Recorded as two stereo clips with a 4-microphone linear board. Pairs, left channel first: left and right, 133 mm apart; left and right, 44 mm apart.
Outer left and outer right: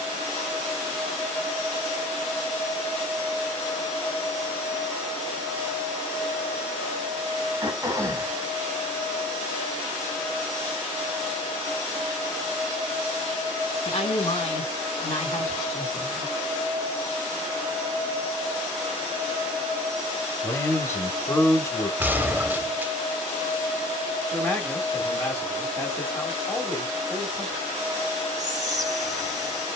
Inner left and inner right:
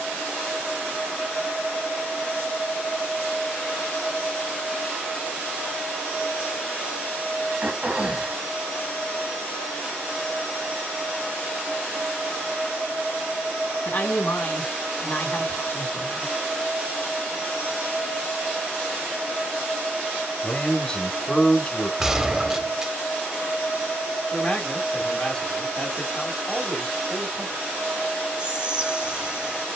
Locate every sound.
7.6 s throat clearing: 25° right (ahead or behind), 1.8 m
13.8 s a woman speaking: 50° left (ahead or behind), 2 m
20.4 s a man speaking: 20° left (ahead or behind), 1.1 m
22.0 s a gunshot: 15° right (ahead or behind), 0.7 m
24.3 s a man speaking: 20° left (ahead or behind), 1.4 m
28.4 s whispering: 30° right (ahead or behind), 0.9 m